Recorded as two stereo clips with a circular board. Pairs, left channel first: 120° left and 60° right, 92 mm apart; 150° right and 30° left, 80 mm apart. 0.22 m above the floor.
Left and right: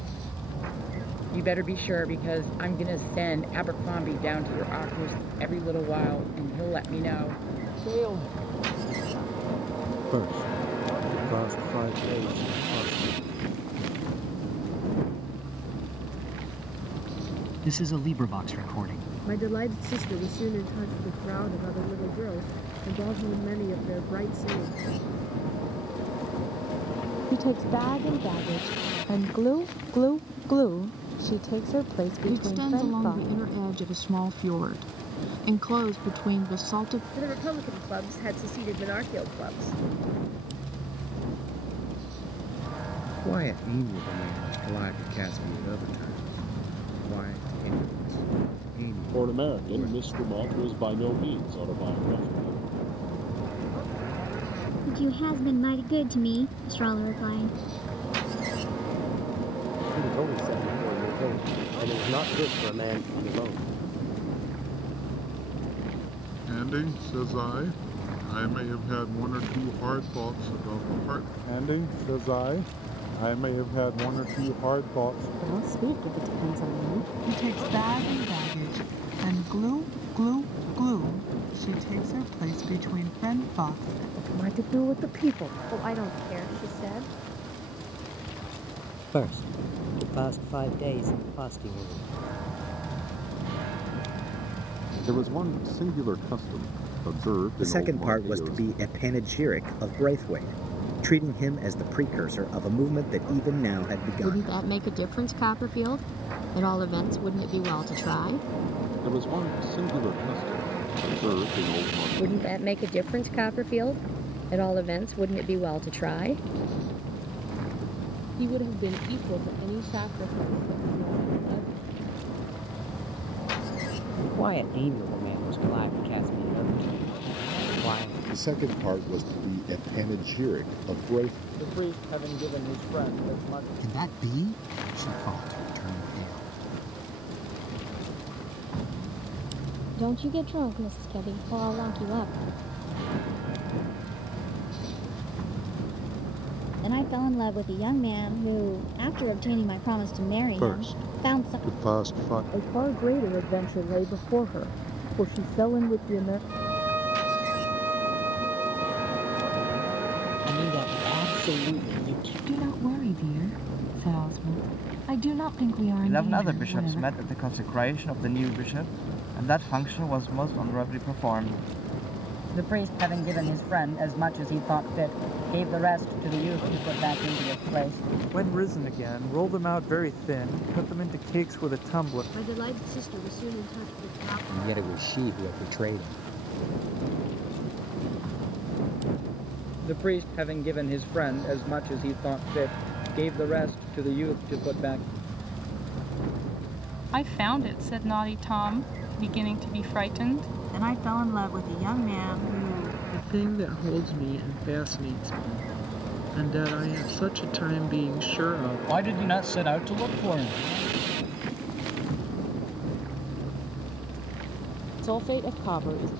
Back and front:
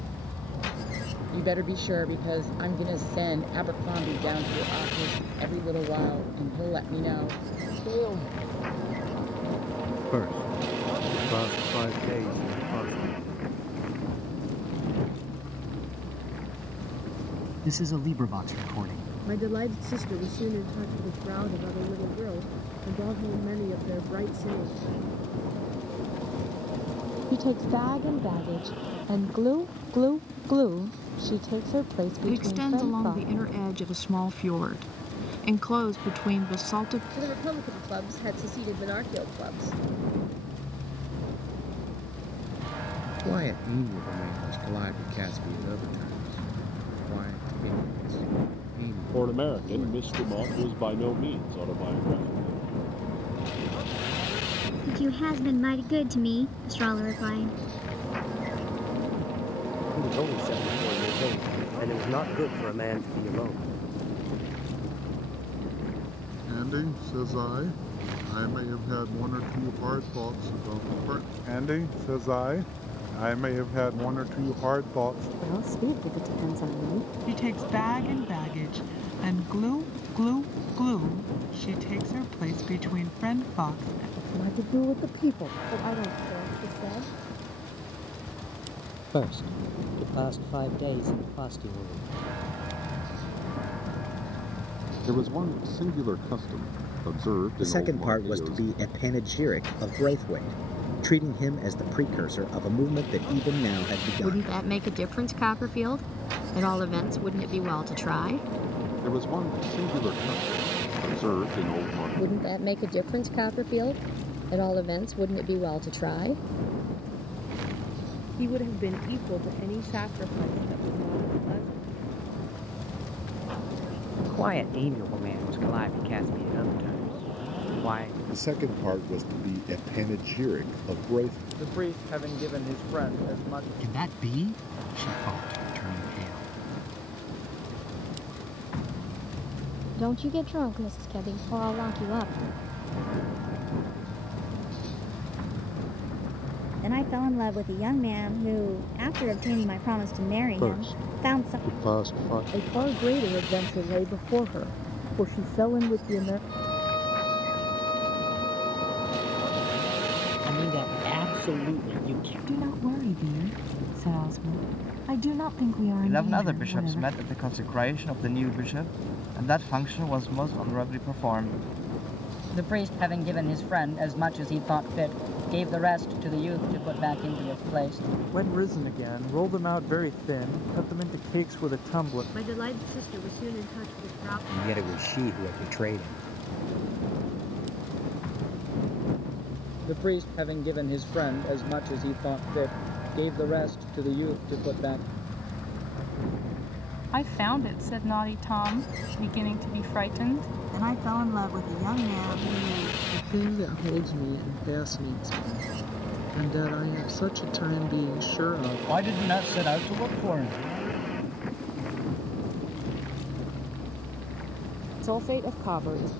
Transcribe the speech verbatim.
You better be sure, because I'm going to send Abercrombie down to your office every little while, and he'll let me know. Deal. First, the past five days in the hospital. This is a LibriVox recording. My delighted sister was soon in touch with a crowd of other little girls and brought home many of their bright sayings. She takes bag and baggage, and glue, glue, glue, she takes her place between It extends along fog. the inner edge of a small fjord, enclosed between basaltic... The Republican clubs had seceded monarchical clubs. Quiet Amy demands collide with Caspian overtones. Quiet ignorance. Amy. For an American, Mister Monk was by no means autobiographical. You has been mighty good to me, Estralla replied. He was only seventy-four years old, and it was not good for a man to be alone. Andy, says I, I may have had one or two hard thoughts about the part. Andy, says I, I may have had one or two hard thoughts. But I'll speak if it depends on me. He takes bag and baggage, and glue, glue, glue, she takes her place between friend Fox and... What to do with the people? Oh, I don't care, she said. First, the past five days in the Frosty World. There was one singular custom observed The in second old part was to be a panegyric of Braithwaite, treating him as the precursor of a movement that even now had begun. Wouldn't that make a difference, Copperfield? At all events, wouldn't it be well to try? There was one singular custom observed in old Mark. Wouldn't that make a difference, Copperfield? At all events, wouldn't it be well to try? He would have been equal to any sacrifice that was not unpleasant. A quiet, amiable man was Clive de Caspian at other times. Quiet. The second part was to be a panegyric of Braithwaite. The priest having given his friend as much... Can that be? She thought, turning pale. Don't you get drunk, Missus Kebby, or I'll lock you up. Then I fell in love with a young man who, after obtaining my promise to marry First, him, found some... The past five... A far greater adventure lay before her, for she fell in with the American... I mean that absolutely. You can't... Do not worry, dear, said Osmond. I do not think we are in Eleven danger, other bishops whatever. met at the consecration of the new bishop, and that function was most honorably performed. The priest, having given his friend as much as he thought fit, gave the rest to the youth to put back into its place. When risen again, roll them out very thin, cut them into cakes with a tumbler. My delighted sister was soon in touch with the crowd. And yet it was she who had betrayed him. The priest, having given his friend as much as he thought fit, gave the rest to the youth to put back. I found it, said naughty Tom, beginning to be frightened. Then I fell in love with a young man who... The thing that holds me and fascinates me, and that I have such a time being sure of. Why did you not set out to look for him? Sulfate of copper is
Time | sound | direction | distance
1.3 | a woman speaking | 50° left | ?
7.8 | a man speaking | 140° right | ?
10.1 | a man speaking | 80° right | ?
17.6 | a man speaking | 45° left | ?
19.3 | a woman speaking | 65° left | ?
27.3 | a woman speaking | 65° left | ?
32.3 | a woman speaking | 65° right | ?
37.2 | a woman speaking | straight ahead | ?
43.0 | a man speaking | 65° left | ?
49.1 | a man speaking | 80° right | ?
54.9 | a woman speaking | 120° left | ?
60.0 | a man speaking | 95° right | ?
66.5 | a man speaking | 45° left | ?
71.5 | a man speaking | 115° left | ?
75.4 | a woman speaking | 105° right | ?
77.3 | a woman speaking | 75° right | ?
84.2 | a woman speaking | 140° right | ?
85.7 | a woman speaking | 150° right | ?
89.1 | a man speaking | 175° right | ?
95.1 | a man speaking | 5° right | ?
97.6 | a man speaking | 115° right | ?
104.2 | a woman speaking | 130° left | ?
109.0 | a man speaking | 70° right | ?
112.2 | a woman speaking | 165° right | ?
118.4 | a woman speaking | 90° right | ?
124.2 | a man speaking | 135° left | ?
128.3 | a man speaking | 20° right | ?
131.6 | a man speaking | 130° left | ?
133.8 | a man speaking | 140° left | ?
140.0 | a woman speaking | 50° right | ?
146.8 | a woman speaking | 85° left | ?
150.6 | a man speaking | 155° right | ?
152.5 | a woman speaking | 165° left | ?
156.5 | a violin | 130° right | ?
160.5 | a man speaking | 40° right | ?
162.5 | a woman speaking | straight ahead | ?
166.0 | a man speaking | 165° left | ?
172.5 | a man speaking | 50° right | ?
178.3 | a man speaking | 175° left | ?
182.3 | a woman speaking | 140° left | ?
184.5 | a man speaking | 95° right | ?
189.8 | a man speaking | 170° right | ?
197.1 | a woman speaking | 130° right | ?
200.7 | a woman speaking | 5° left | ?
203.1 | a woman speaking | 135° right | ?
208.9 | a man speaking | 55° left | ?
215.0 | a woman speaking | 80° left | ?